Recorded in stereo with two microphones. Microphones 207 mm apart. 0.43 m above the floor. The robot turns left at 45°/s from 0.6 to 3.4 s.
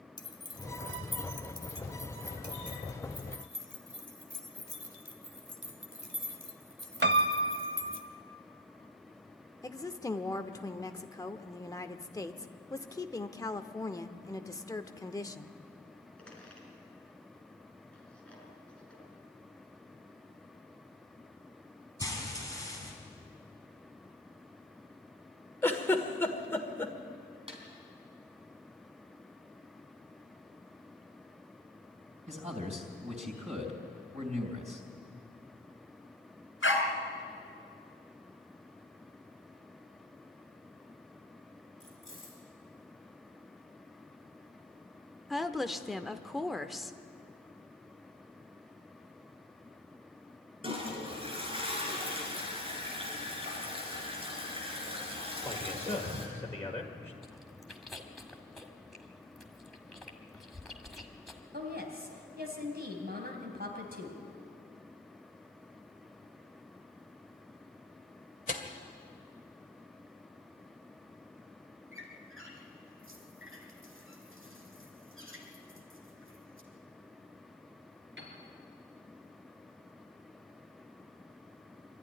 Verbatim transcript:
Existing war between Mexico and the United States was keeping California in a disturbed condition. His others, which he could, were numerous. Publish them, of course. Quite good, said the other. Oh yes, yes indeed, Mama and Papa too.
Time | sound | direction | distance
0.2 | keys jangling | 25° left (ahead or behind) | 1.6 m
7.0 | a piano | 60° right (ahead or behind) | 1.0 m
9.6 | a woman speaking | 15° left (ahead or behind) | 0.8 m
16.2 | a squeak | 5° left (ahead or behind) | 3.5 m
22.0 | frying | 15° left (ahead or behind) | 4 m
25.6 | a giggle | 10° left (ahead or behind) | 1.7 m
27.5 | a snare drum | 30° right (ahead or behind) | 3.5 m
32.3 | a man speaking | 35° right (ahead or behind) | 3.5 m
36.6 | a dog barking | 85° left | 2.5 m
41.8 | keys jangling | 40° left (ahead or behind) | 6 m
45.3 | a woman speaking | centre (ahead or behind) | 0.8 m
50.6 | a toilet flushing | 25° right (ahead or behind) | 4 m
55.4 | a man speaking | 15° left (ahead or behind) | 1.7 m
57.2 | chewing | centre (ahead or behind) | 2 m
61.5 | a woman speaking | 50° right (ahead or behind) | 3.5 m
68.5 | tearing paper | 40° left (ahead or behind) | 2 m
71.9 | a squeak | 85° right | 3 m
78.2 | a piano | 65° right (ahead or behind) | 4.5 m